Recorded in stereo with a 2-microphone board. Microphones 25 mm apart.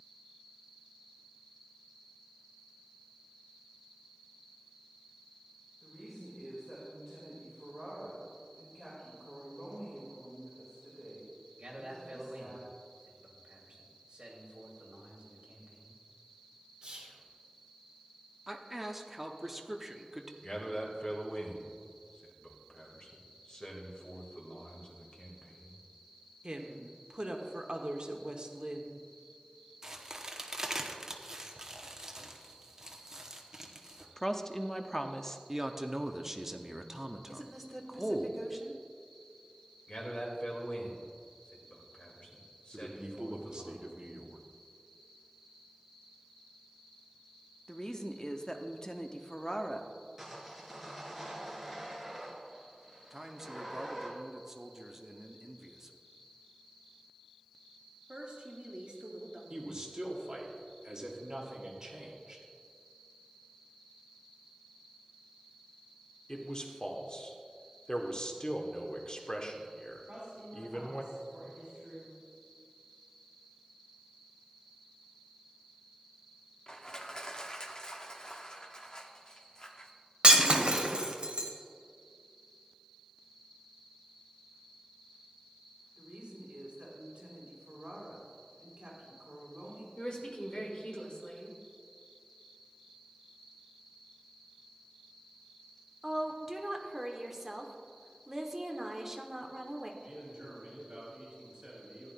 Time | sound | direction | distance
5.8 | a woman speaking | 5° left (ahead or behind) | 2 m
11.6 | a man speaking | 45° right (ahead or behind) | 3 m
16.8 | whispering | 40° right (ahead or behind) | 1.7 m
18.5 | a man speaking | 10° right (ahead or behind) | 0.8 m
20.4 | a man speaking | 45° left (ahead or behind) | 2 m
26.4 | a woman speaking | 40° right (ahead or behind) | 1.1 m
29.8 | a crack | 25° right (ahead or behind) | 1.0 m
34.2 | a woman speaking | 15° left (ahead or behind) | 0.6 m
35.5 | a man speaking | 15° right (ahead or behind) | 0.6 m
37.3 | a woman speaking | 5° right (ahead or behind) | 1.2 m
39.9 | a man speaking | 60° left (ahead or behind) | 2.5 m
42.7 | a man speaking | 40° right (ahead or behind) | 1.1 m
47.7 | a woman speaking | 25° left (ahead or behind) | 0.7 m
50.2 | sawing | 5° right (ahead or behind) | 2 m
53.1 | a man speaking | 20° right (ahead or behind) | 0.8 m
58.1 | a woman speaking | 50° right (ahead or behind) | 2.5 m
59.5 | a man speaking | 30° right (ahead or behind) | 2 m
66.3 | a man speaking | 35° left (ahead or behind) | 1.2 m
70.0 | a woman speaking | 55° right (ahead or behind) | 4 m
76.7 | crushing | 35° left (ahead or behind) | 0.8 m
80.2 | breaking glass | 50° right (ahead or behind) | 1.3 m
86.0 | a woman speaking | 50° right (ahead or behind) | 3 m
90.0 | a woman speaking | 45° left (ahead or behind) | 1.9 m
96.0 | a woman speaking | 15° right (ahead or behind) | 1.2 m
100.0 | a man speaking | 25° right (ahead or behind) | 4 m